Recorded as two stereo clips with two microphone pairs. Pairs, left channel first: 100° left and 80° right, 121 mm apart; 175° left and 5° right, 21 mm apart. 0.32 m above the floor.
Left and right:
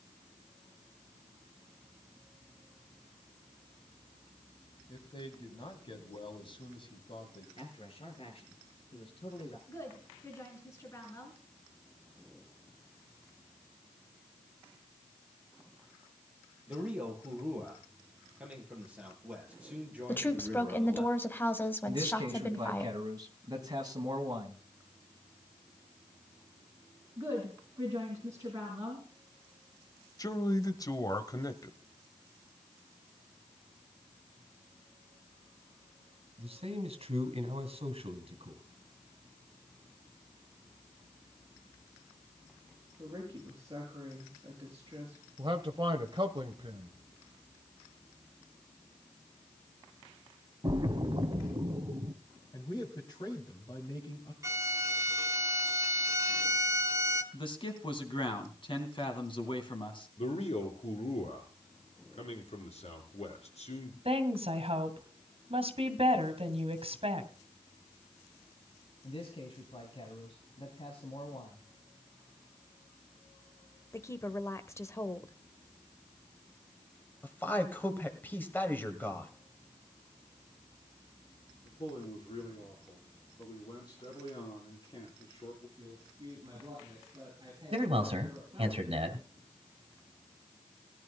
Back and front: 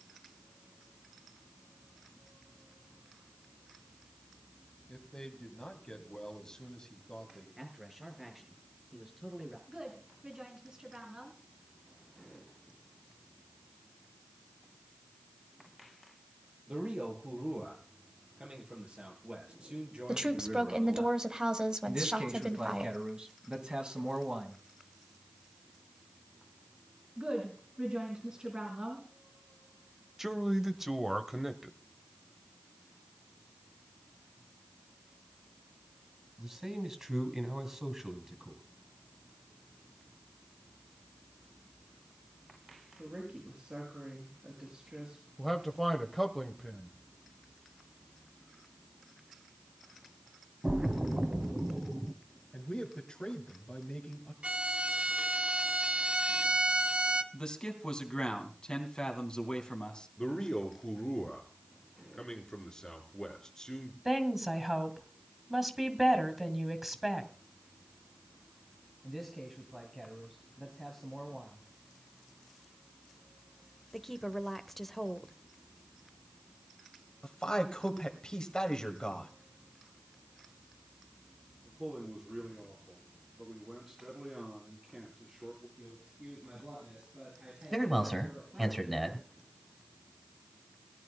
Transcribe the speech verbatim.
If they did not get well as soon as he thought they could. After a sharp action, he was totally right. Good, rejoined Mister Brownlow. The Rio Hurua, coming from the southwest, soon joined the troops the broke in the doors of houses when shots had been fired. Let's have some more wine. Good, rejoined Mister Brownlow. Surely the two are connected. The same is true in our social intercourse. The Ricky was suffering a distress. We'll have to find a coupling pin. And we have betrayed them by making a... The skiff was aground, ten fathoms away from us. The Rio Hurua, coming from the southwest, soon... Things, I hope, must be better than you expect. In this case, replied Caderousse, let's have some more wine. The keeper relaxed his hold. A five kopeck piece, that is your god. The pulling was really awful, but we went steadily on and camped a short... You'll excuse my bluntness, but I... Very well, sir, answered Ned.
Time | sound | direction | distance
4.9 | a man speaking | 130° left | 3 m
7.6 | a man speaking | 70° left | 4.5 m
9.7 | a woman speaking | 40° left | 4.5 m
16.7 | a man speaking | straight ahead | 6 m
20.1 | a woman speaking | 30° left | 1.6 m
21.9 | a man speaking | 30° right | 2.5 m
27.2 | a woman speaking | 20° right | 4 m
30.2 | a man speaking | 60° left | 1.1 m
36.4 | a man speaking | 70° right | 2.5 m
43.0 | a woman speaking | 20° right | 5 m
45.4 | a man speaking | 95° right | 1.1 m
50.6 | a splash | 35° right | 1.3 m
52.5 | a man speaking | 140° left | 2.5 m
54.4 | a violin | 20° right | 1.0 m
57.3 | a man speaking | 135° left | 3 m
60.2 | a man speaking | 115° left | 4 m
64.0 | a woman speaking | 80° right | 2.5 m
69.0 | a man speaking | 80° left | 2.5 m
73.9 | a woman speaking | 115° left | 1.0 m
77.2 | a man speaking | 165° left | 1.9 m
81.6 | a man speaking | 50° left | 9 m
85.8 | a man speaking | 30° right | 6 m
87.7 | a man speaking | 95° right | 2 m